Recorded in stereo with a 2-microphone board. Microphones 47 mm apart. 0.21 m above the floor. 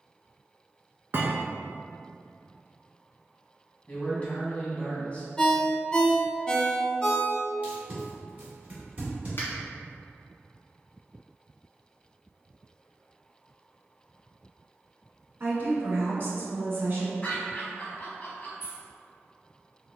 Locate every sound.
1.1 s a thud: 50° right (ahead or behind), 0.6 m
3.9 s a man speaking: 30° left (ahead or behind), 1.3 m
5.4 s a ringtone: 20° left (ahead or behind), 0.5 m
7.6 s tape being pulled: 35° right (ahead or behind), 1.7 m
9.4 s a finger snap: 55° left (ahead or behind), 1.4 m
15.4 s a woman speaking: 50° right (ahead or behind), 1.6 m
17.2 s laughter: 35° left (ahead or behind), 1.3 m
18.6 s keys jangling: 55° left (ahead or behind), 1.3 m